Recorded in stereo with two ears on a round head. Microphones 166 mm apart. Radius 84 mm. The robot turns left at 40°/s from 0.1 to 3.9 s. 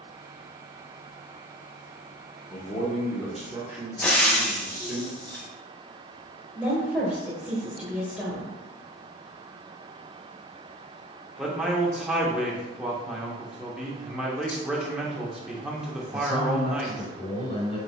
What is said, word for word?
Avoiding the obstruction of the suits. Then first it ceases to be a stone. Let my old tie wig, quoth my uncle Toby, and my laced regimentals be hung to the fire all night.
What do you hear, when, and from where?
2.5 s a man speaking: 10° left (ahead or behind), 1.0 m; by 5.0 s 10° right (ahead or behind), 1.0 m
4.0 s frying: 10° left (ahead or behind), 0.7 m
6.5 s a woman speaking: 5° right (ahead or behind), 1.0 m
11.4 s a man speaking: 5° right (ahead or behind), 0.7 m
16.1 s a man speaking: 30° left (ahead or behind), 1.5 m